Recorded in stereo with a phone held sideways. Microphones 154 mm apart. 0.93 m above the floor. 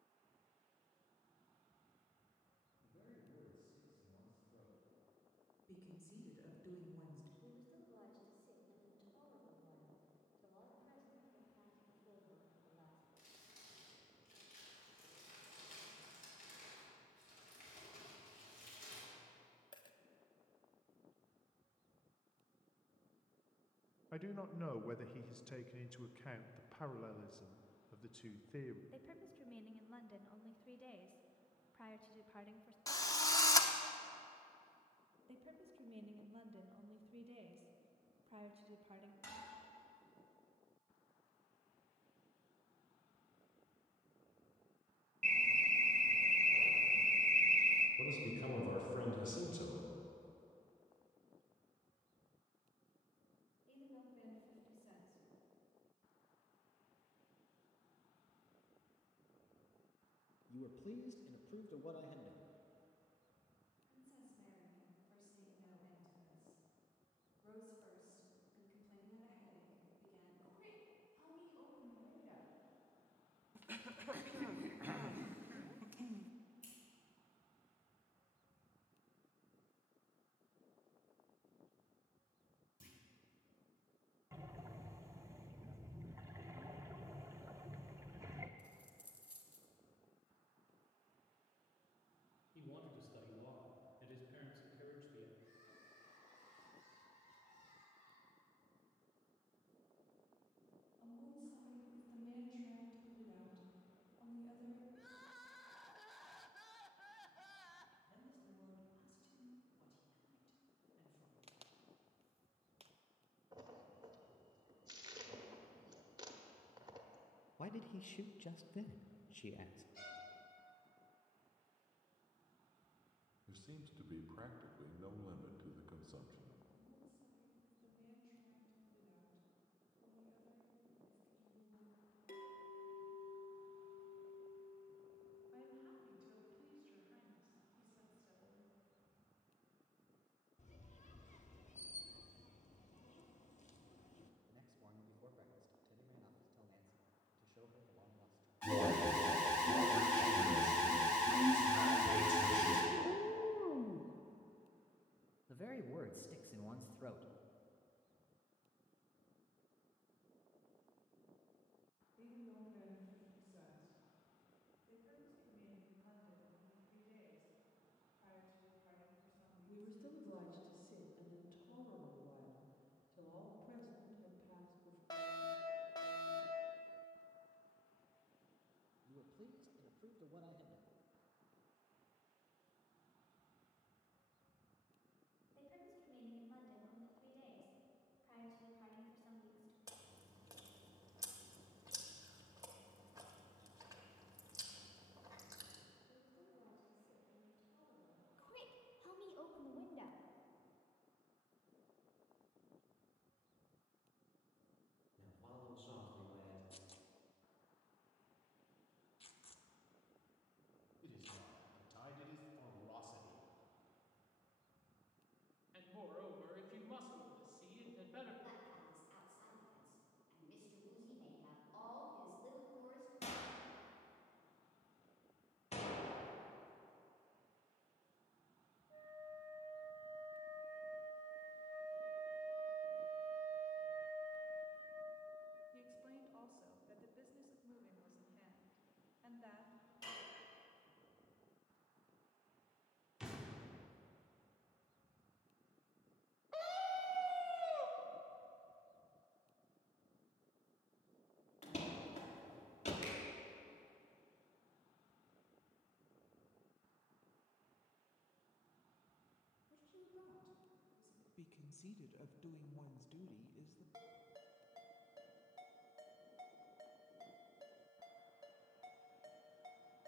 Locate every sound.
2.8 s a man speaking: 65° left (ahead or behind), 2 m
5.7 s a woman speaking: 25° left (ahead or behind), 3 m
7.4 s a woman speaking: 30° left (ahead or behind), 3 m
13.2 s crumpling: 65° left (ahead or behind), 3.5 m
19.7 s a dropped coin: 30° left (ahead or behind), 0.7 m
24.1 s a man speaking: 5° left (ahead or behind), 0.6 m
28.9 s a woman speaking: 10° left (ahead or behind), 0.7 m
32.9 s a drill: 25° left (ahead or behind), 0.7 m
35.3 s a woman speaking: 45° right (ahead or behind), 0.9 m
39.2 s dishes clattering: 20° left (ahead or behind), 3 m
45.2 s an alarm: 55° right (ahead or behind), 1.2 m
48.0 s a man speaking: 60° left (ahead or behind), 2.5 m
53.7 s a woman speaking: 45° left (ahead or behind), 3 m
60.5 s a man speaking: 55° left (ahead or behind), 0.7 m
63.9 s a woman speaking: 30° left (ahead or behind), 4.5 m
70.4 s a woman speaking: 60° left (ahead or behind), 4 m
73.5 s throat clearing: 15° right (ahead or behind), 0.6 m
76.6 s scissors: 50° left (ahead or behind), 4 m
82.8 s a clunk: 70° left (ahead or behind), 2 m
84.3 s breathing: 20° right (ahead or behind), 0.6 m
88.6 s a dropped coin: 10° right (ahead or behind), 1.3 m
92.5 s a man speaking: 85° left, 2.5 m
95.4 s crying: 55° left (ahead or behind), 3 m
101.0 s a woman speaking: 30° left (ahead or behind), 4.5 m
105.0 s crying: centre (ahead or behind), 0.5 m
108.1 s a woman speaking: 40° left (ahead or behind), 3.5 m
111.4 s a crack: 45° right (ahead or behind), 0.6 m
113.5 s a splash: 30° right (ahead or behind), 1.1 m
117.6 s a man speaking: 60° left (ahead or behind), 0.6 m
119.9 s a violin: 85° left, 4.5 m
123.5 s a man speaking: 30° right (ahead or behind), 1.1 m
126.7 s a woman speaking: 75° left (ahead or behind), 3 m
132.3 s a clink: 75° left (ahead or behind), 1.2 m
135.5 s a woman speaking: centre (ahead or behind), 2.5 m
140.6 s a squeak: 55° left (ahead or behind), 0.7 m
144.5 s a man speaking: 30° right (ahead or behind), 1.2 m
148.6 s an alarm: 15° left (ahead or behind), 2.5 m
152.9 s a cat meowing: 30° left (ahead or behind), 0.5 m
155.5 s a man speaking: 10° left (ahead or behind), 0.8 m
162.2 s a woman speaking: 15° left (ahead or behind), 2 m
164.9 s a woman speaking: 75° left (ahead or behind), 4.5 m
169.7 s a woman speaking: 70° left (ahead or behind), 2 m
175.1 s a fire alarm: 25° left (ahead or behind), 1.2 m
179.1 s a man speaking: 35° right (ahead or behind), 0.6 m
185.6 s a woman speaking: 25° left (ahead or behind), 4 m
189.9 s chewing: 20° right (ahead or behind), 1.2 m
196.1 s a woman speaking: 55° left (ahead or behind), 3 m
198.4 s a woman speaking: 40° left (ahead or behind), 1.2 m
205.2 s a man speaking: 45° left (ahead or behind), 3.5 m
206.7 s tearing paper: 40° left (ahead or behind), 0.7 m
211.0 s a man speaking: 35° left (ahead or behind), 2.0 m
215.7 s a woman speaking: 5° right (ahead or behind), 2.0 m
218.4 s a woman speaking: 55° left (ahead or behind), 4 m
223.2 s a gunshot: 45° left (ahead or behind), 1.1 m
228.9 s a flute: 55° left (ahead or behind), 2 m
235.7 s a woman speaking: 10° right (ahead or behind), 1.3 m
240.0 s dishes clattering: 30° left (ahead or behind), 4 m
243.2 s an explosion: 5° right (ahead or behind), 0.9 m
246.5 s a scream: 5° right (ahead or behind), 0.8 m
251.6 s a door slam: 50° left (ahead or behind), 1.5 m
253.0 s a finger snap: 30° left (ahead or behind), 3.5 m
259.7 s a woman speaking: 70° left (ahead or behind), 2 m
261.4 s a woman speaking: 45° left (ahead or behind), 0.6 m
263.9 s a ringtone: 25° right (ahead or behind), 1.3 m